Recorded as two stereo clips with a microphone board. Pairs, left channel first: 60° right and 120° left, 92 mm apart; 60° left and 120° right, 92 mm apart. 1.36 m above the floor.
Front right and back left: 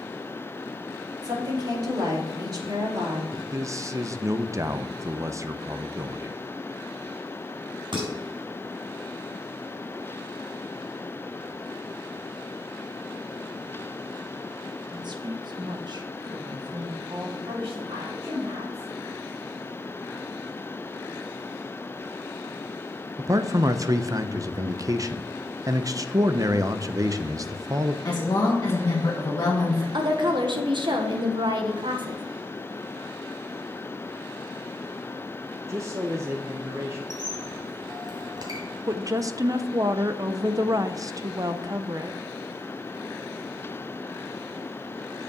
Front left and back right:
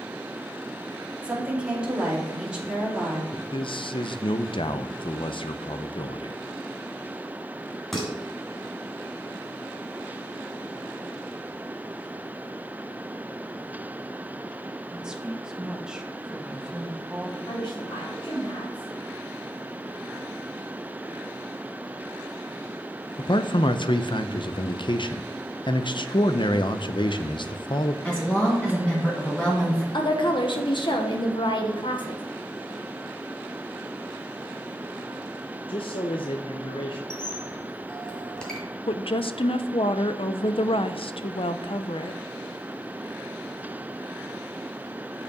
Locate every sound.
1.2 s a woman speaking: 160° left, 2.5 m
3.3 s a man speaking: 65° left, 0.5 m
7.9 s dishes clattering: 145° left, 3.5 m
14.9 s a woman speaking: 160° left, 1.3 m
17.5 s a woman speaking: 90° left, 3 m
23.2 s a man speaking: 75° left, 0.5 m
28.1 s a woman speaking: 15° right, 1.6 m
29.9 s a woman speaking: 90° left, 1.3 m
35.7 s a man speaking: 60° left, 0.7 m
37.1 s a squeak: 140° left, 2.0 m
38.9 s a woman speaking: 70° left, 0.5 m